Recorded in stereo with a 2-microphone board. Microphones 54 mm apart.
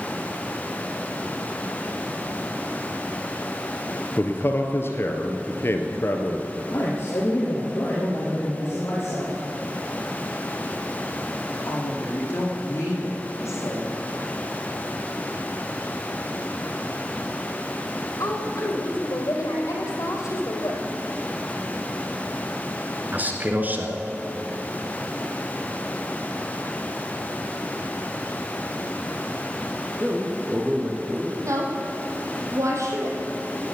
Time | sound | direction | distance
4.2 | a man speaking | 45° left (ahead or behind) | 1.8 m
6.7 | a man speaking | 50° left (ahead or behind) | 3.5 m
11.7 | a woman speaking | 60° left (ahead or behind) | 5.5 m
18.0 | a woman speaking | 70° left (ahead or behind) | 3.5 m
23.1 | a man speaking | 35° right (ahead or behind) | 2.0 m
30.0 | a man speaking | 25° right (ahead or behind) | 1.6 m
31.4 | a woman speaking | 70° right (ahead or behind) | 3.5 m